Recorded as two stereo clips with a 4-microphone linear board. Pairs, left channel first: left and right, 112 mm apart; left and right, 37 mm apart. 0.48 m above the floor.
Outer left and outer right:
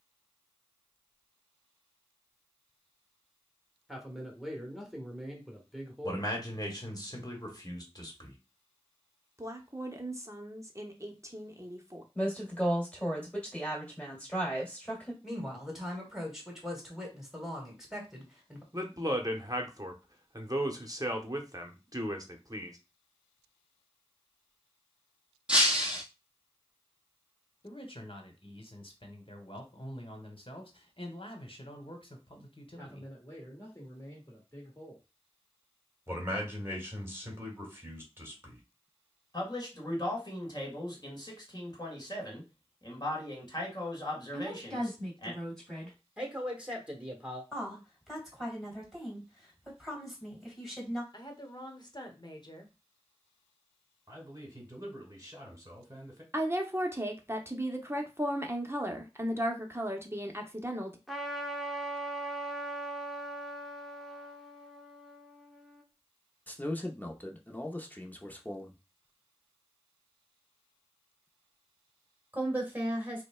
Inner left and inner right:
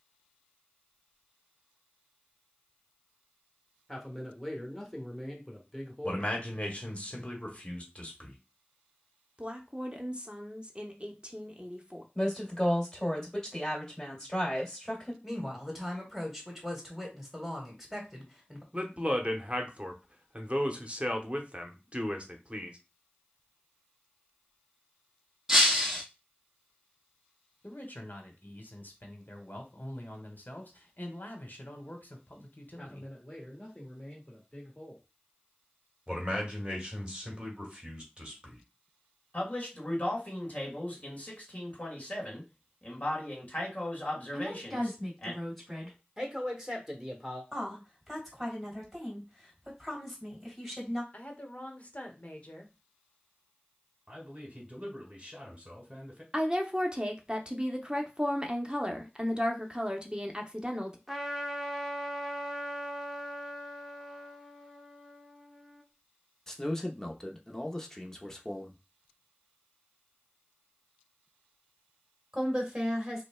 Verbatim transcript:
Half a minute later, nothing remained but a big But hole. imagination simply refused to speak. Blackwood and Sons in eighteen eighty-four. Most of the goals towards which the average man strives struck him. Meanwhile, the time approached which was to witness the long expected. And let Blood and Hagthorpe, and those who sailed with them, do as they pleased. The rich are not at ease in spending their wealth only on themselves and lavish it on works of public utility. Half a minute later, nothing remained but a big hole. But imagination simply refused to speak. Published the Rudolphine Tables in sixteen twenty-seven, embodying Tycho's observations. And that does make the roads red. Tycho accepted the apology. Ah, that's quite another thing. But promise me, if you should not... I had the wrong stunt, Major. I believe he deliberately shot himself and the... I therefore take that to be the correct form and color, and the darker color to be an accidental... Snows had melted, and all the streams were swollen. Combeferre has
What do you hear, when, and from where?
3.9 s a man speaking: centre (ahead or behind), 1.0 m
6.0 s a man speaking: 35° left (ahead or behind), 1.4 m
9.4 s a woman speaking: 25° right (ahead or behind), 0.7 m
12.2 s a woman speaking: 15° left (ahead or behind), 2 m
15.2 s a woman speaking: centre (ahead or behind), 1.7 m
18.7 s a man speaking: 30° right (ahead or behind), 0.8 m
25.5 s breaking glass: 10° right (ahead or behind), 1.4 m
27.6 s a man speaking: 55° left (ahead or behind), 1.3 m
32.8 s a man speaking: 25° left (ahead or behind), 1.3 m
36.1 s a man speaking: 20° right (ahead or behind), 1.9 m
39.3 s a man speaking: 40° left (ahead or behind), 2 m
44.3 s a woman speaking: 5° left (ahead or behind), 3 m
46.2 s a man speaking: 10° right (ahead or behind), 1.0 m
47.5 s a woman speaking: centre (ahead or behind), 2.5 m
51.1 s a woman speaking: 40° left (ahead or behind), 1.1 m
54.1 s a man speaking: 30° right (ahead or behind), 1.9 m
56.3 s a woman speaking: 20° right (ahead or behind), 0.7 m
61.1 s a trumpet: centre (ahead or behind), 0.8 m
66.5 s a man speaking: 15° left (ahead or behind), 0.7 m
72.3 s a woman speaking: 15° right (ahead or behind), 1.7 m